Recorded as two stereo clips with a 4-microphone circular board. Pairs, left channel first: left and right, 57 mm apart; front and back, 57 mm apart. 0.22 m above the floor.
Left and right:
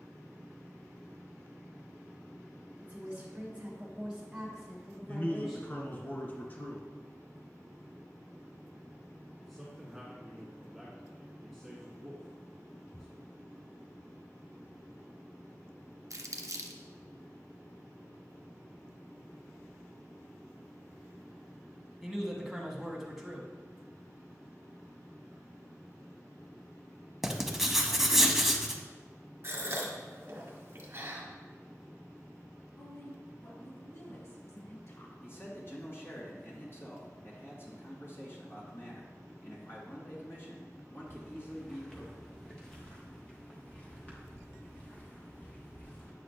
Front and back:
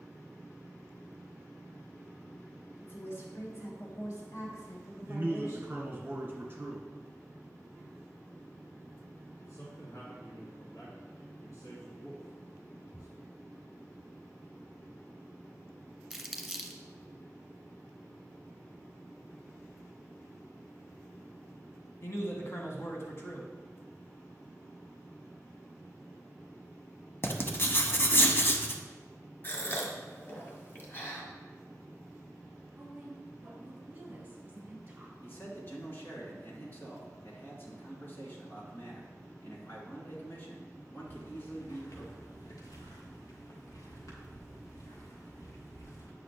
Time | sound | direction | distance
2.8 | a woman speaking | 25° right | 1.9 m
5.1 | a man speaking | 135° left | 2 m
9.4 | a man speaking | straight ahead | 1.9 m
16.1 | crumpling | 90° right | 1.1 m
22.0 | a man speaking | 5° right | 1.3 m
27.2 | writing | 10° right | 0.7 m
29.4 | a gasp | 45° right | 1.7 m
32.8 | a woman speaking | 120° left | 3 m
35.2 | a man speaking | 50° left | 2.5 m
41.1 | footsteps | straight ahead | 2.5 m